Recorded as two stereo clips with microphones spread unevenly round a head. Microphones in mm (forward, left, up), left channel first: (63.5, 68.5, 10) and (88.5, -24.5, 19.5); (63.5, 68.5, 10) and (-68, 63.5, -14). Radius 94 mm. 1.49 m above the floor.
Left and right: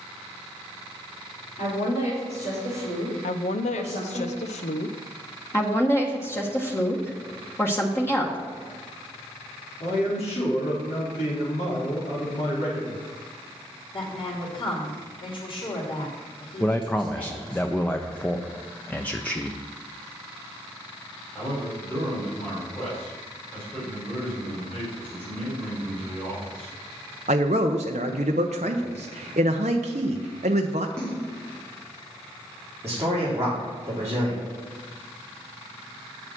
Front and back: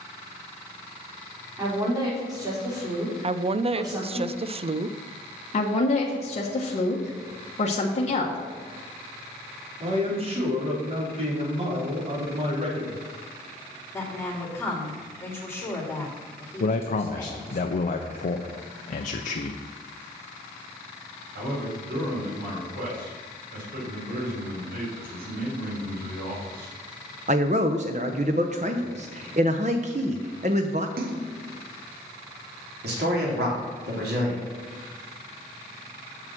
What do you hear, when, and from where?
1.6 s a woman speaking: 120° left, 5 m
3.2 s a woman speaking: 130° left, 0.6 m
5.5 s a woman speaking: 40° left, 1.4 m
9.8 s a man speaking: 140° left, 5 m
13.9 s a woman speaking: 75° left, 3 m
16.6 s a man speaking: 35° left, 0.8 m
21.4 s a man speaking: 170° right, 5.5 m
27.3 s a man speaking: 120° right, 0.8 m
31.0 s a splash: 170° right, 1.0 m
32.8 s a man speaking: 150° right, 3 m